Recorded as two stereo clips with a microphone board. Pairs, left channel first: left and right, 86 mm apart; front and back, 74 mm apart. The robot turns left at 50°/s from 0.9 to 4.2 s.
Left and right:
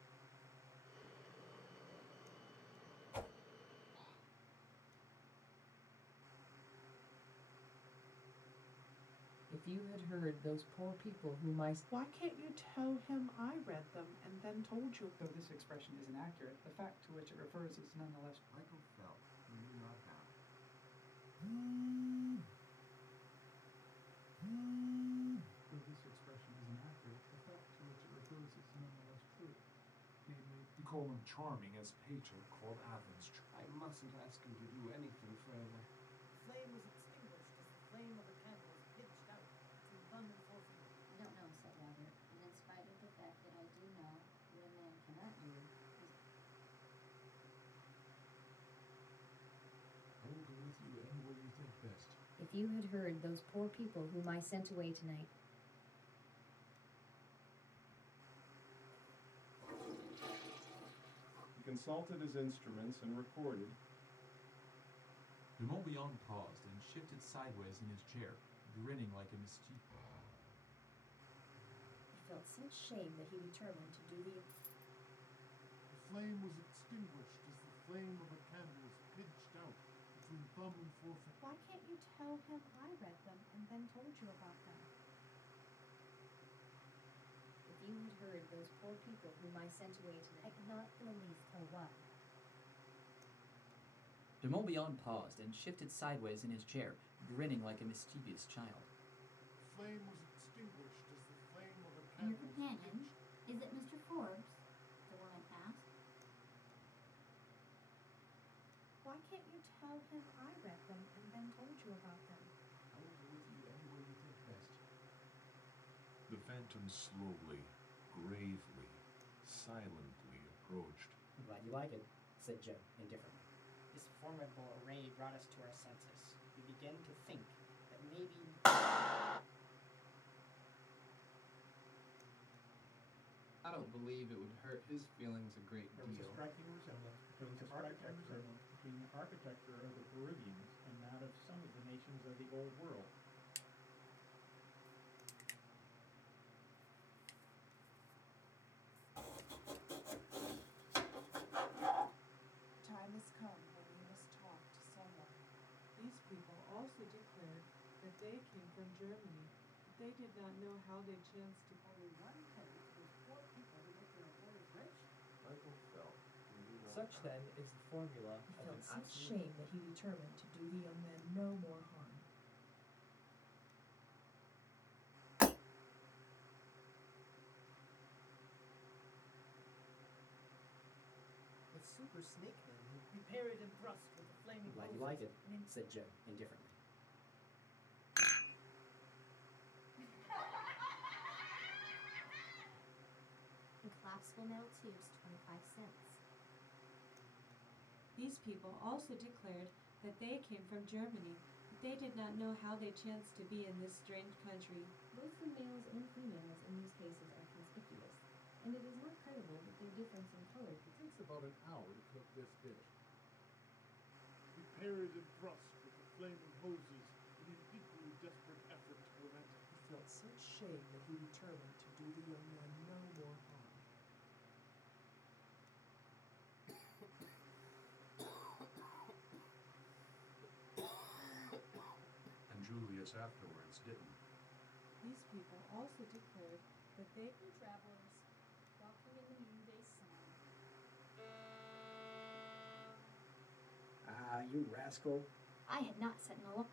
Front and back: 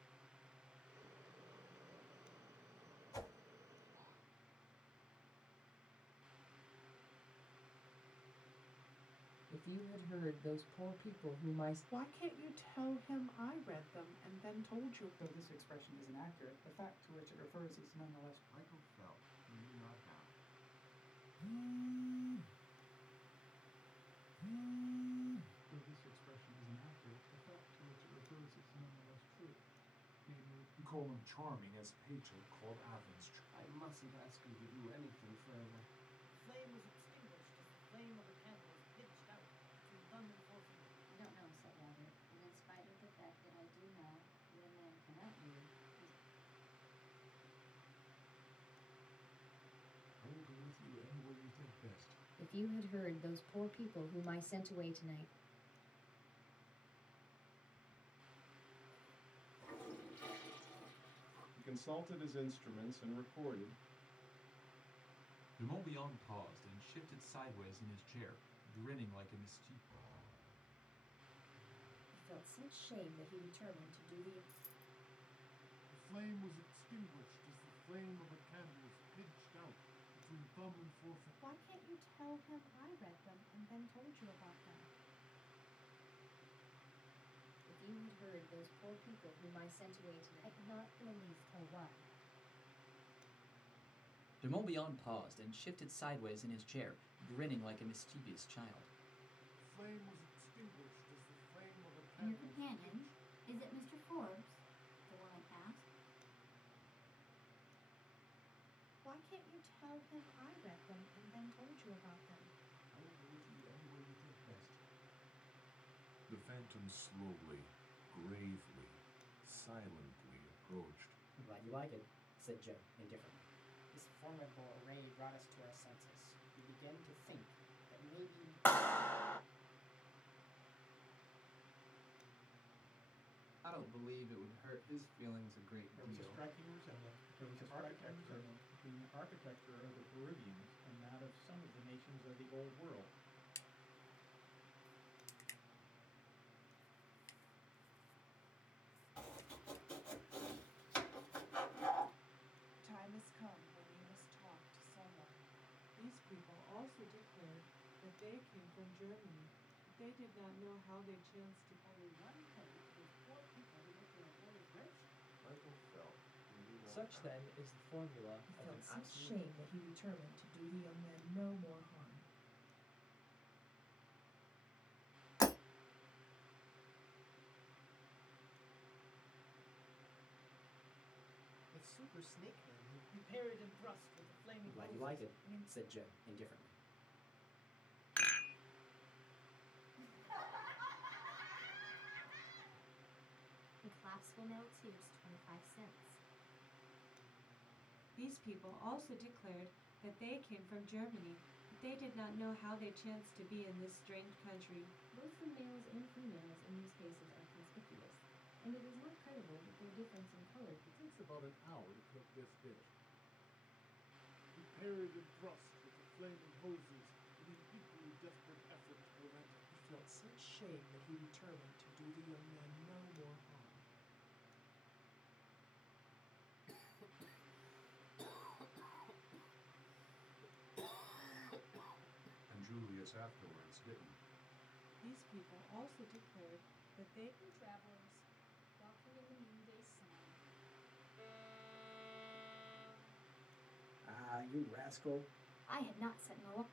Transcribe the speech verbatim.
If you had heard those poor people whom I... Why can't you tell him I read them and then told you? Though this expression isn't accurate, the fact to which it refers is nonetheless... Michael felt he knew not how. Though this expression isn't accurate, the fact to which it refers is nonetheless true. Namely, you call him charming as Pater called Athens. I mustn't ask you to do anything further. The flame was extinguished as the flame of the candle was pitched out to thumb and forefinger. I don't know, said Robert, and in spite of the fact that I do know what a man cannot do, is... I will go with you anywhere you think best. If you had heard those poor people whom I sent away tonight... He consulted his instruments and recorded. De Montbillon paused and shifted sideways in his chair, grinning like a mischief. He felt such shame that he determined to do the... The flame was extinguished as the flame of a candle was pitched out between thumb and forefinger. Why can't you tell him I read them and then told you about them? If you had heard those poor people whom I sent away tonight, not in a leaf or one. De Montbillon paused and shifted sideways in his chair, grinning like a mischievous child. The flame was extinguished as the flame of a candle. Your companion? Is it Mister Forbes? The woman asked. Why can't you tell him I read them and then told you about them? I will go with you anywhere you think best. The phantom slowly, gravely, silently approached. I'm glad you like it, said Joe, indifferently. This formidable array brought us to our senses. We began to think that maybe... I don't believe it would hurt his feelings a great deal. There was a striking resemblance between the architecture, between the architecture of the Peruvians and that of some of the nations of the Old World. Time has come when you must talk to someone. These people also declared that they came from Germany. They did not know how they chanced to carry one page with four people who looked at a boy of rich. Michael felt. Such then is the formula. He felt such shame that he determined to do the young man no more harm. With super snake men, he parried and thrust with the flaming roses. Glad you like it, said Joe, indifferently. And collapsible narratives, twenty-five cents. These people also declared that they came from Germany, but they did not know how they chanced to be in this strange country. Both the males and females in these cases are conspicuous, and it is not credible that their difference in color... It takes about an hour to cook this dish. He parried and thrust with the flaming hoses in an equally desperate effort to prevent it. He felt such shame that he determined to do the young man no more harm. And Julius afterwards didn't. These people also declared that they were travelers walking in the noonday sun. Ah, you rascal. I had not set no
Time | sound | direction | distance
3.1 | a whoosh | 25° right | 2.5 m
9.5 | a woman speaking | 10° left | 1.2 m
11.9 | a woman speaking | 35° right | 1.0 m
15.2 | a man speaking | 15° right | 1.3 m
18.5 | a man speaking | 80° right | 2.5 m
21.4 | a phone buzzing | 60° right | 0.6 m
25.7 | a man speaking | 70° right | 2.5 m
30.8 | a man speaking | 155° right | 2 m
33.5 | a man speaking | 170° right | 2.5 m
36.3 | a man speaking | 115° left | 1.4 m
41.1 | a woman speaking | 70° right | 2.5 m
50.2 | a man speaking | 75° right | 2.5 m
52.4 | a woman speaking | 50° left | 1.1 m
57.8 | a toilet flushing | 65° right | 1.6 m
61.6 | a man speaking | 100° right | 1.0 m
65.6 | a man speaking | 75° right | 2.5 m
69.9 | a sliding door | 175° right | 2 m
72.1 | a woman speaking | 140° left | 1.1 m
74.5 | a dropped coin | 95° right | 1.5 m
75.9 | a man speaking | 115° right | 2 m
81.4 | a woman speaking | 65° right | 2 m
87.7 | a woman speaking | 40° right | 1.7 m
90.4 | a woman speaking | 50° left | 1.3 m
94.4 | a man speaking | 70° right | 1.0 m
99.5 | a man speaking | 175° left | 1.4 m
102.2 | a woman speaking | 70° right | 2 m
109.0 | a woman speaking | 110° right | 1.0 m
112.9 | a man speaking | 170° right | 2.5 m
116.3 | a man speaking | 155° right | 1.0 m
121.4 | a man speaking | 120° left | 1.0 m
123.9 | a man speaking | 10° right | 1.6 m
128.7 | a clap | 25° left | 0.8 m
133.6 | a man speaking | 170° right | 1.9 m
136.0 | a man speaking | 85° right | 2.5 m
137.4 | a man speaking | 85° right | 0.9 m
143.6 | a crack | 40° right | 0.6 m
149.2 | chopping | 65° right | 1.6 m
152.8 | a woman speaking | 115° left | 1.4 m
156.0 | a woman speaking | 95° right | 2 m
161.8 | a man speaking | 40° right | 2 m
165.4 | a man speaking | 75° right | 1.2 m
166.9 | a man speaking | 55° left | 1.3 m
168.5 | a woman speaking | 150° right | 1.2 m
175.4 | breaking glass | 15° right | 1.2 m
181.7 | a man speaking | 70° left | 1.4 m
183.1 | a man speaking | 65° right | 1.3 m
184.7 | a man speaking | 95° right | 2.0 m
188.2 | a rattle | 60° left | 0.6 m
190.0 | laughter | 170° right | 2.5 m
193.8 | a woman speaking | 110° left | 1.9 m
198.2 | a woman speaking | 75° right | 2 m
205.1 | a woman speaking | 75° right | 2 m
210.8 | a man speaking | 50° left | 1.0 m
214.6 | a man speaking | 160° right | 1.3 m
219.7 | a woman speaking | 95° left | 1.1 m
226.7 | a cough | 75° left | 1.2 m
232.5 | a man speaking | 155° right | 2 m
235.0 | a woman speaking | 85° right | 1.5 m
237.4 | a woman speaking | 75° right | 1.4 m
241.2 | a violin | 155° right | 0.8 m
244.0 | a man speaking | 170° right | 1.5 m
245.7 | a woman speaking | 25° right | 1.0 m